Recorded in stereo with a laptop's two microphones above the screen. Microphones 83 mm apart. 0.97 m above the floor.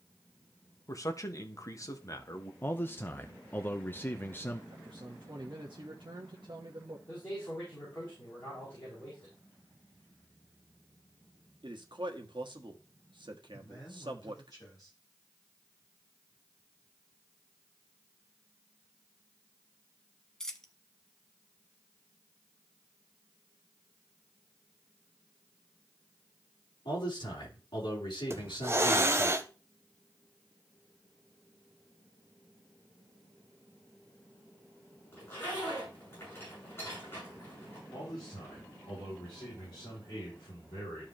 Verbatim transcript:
For such an increase of matter... All this time, although receiving some... For some twenty minutes, he returned to tell me that... Those days for which you reproached me were not altogether wasted. It is quite impossible, said Campbell, somewhat... All this time, although receiving some... All this time, although receiving some aid from very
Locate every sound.
0.9 s a man speaking: 40° left (ahead or behind), 1.2 m
2.6 s a man speaking: 25° left (ahead or behind), 0.7 m
4.7 s a man speaking: 75° right (ahead or behind), 1.2 m
7.1 s a man speaking: 30° left (ahead or behind), 5 m
11.6 s a man speaking: 70° right (ahead or behind), 1.4 m
13.5 s a man speaking: 45° left (ahead or behind), 6.5 m
20.4 s a dropped coin: 10° left (ahead or behind), 1.0 m
26.9 s a man speaking: 70° left (ahead or behind), 3.5 m
28.3 s a hiss: 30° right (ahead or behind), 0.8 m
35.1 s a zipper: 30° left (ahead or behind), 7 m
37.9 s a man speaking: 55° left (ahead or behind), 7.5 m